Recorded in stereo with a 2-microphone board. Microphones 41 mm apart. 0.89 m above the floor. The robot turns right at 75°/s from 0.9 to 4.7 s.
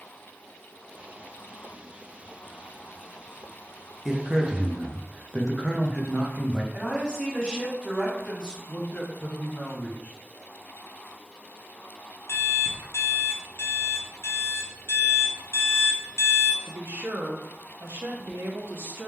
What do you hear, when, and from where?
4.0 s a man speaking: 10° right (ahead or behind), 0.6 m; by 6.6 s 20° right (ahead or behind), 0.6 m
6.7 s a woman speaking: 15° right (ahead or behind), 1.8 m
8.7 s a man speaking: 40° left (ahead or behind), 0.9 m
12.3 s an alarm clock: 80° left, 0.6 m
16.6 s a woman speaking: 60° right (ahead or behind), 0.7 m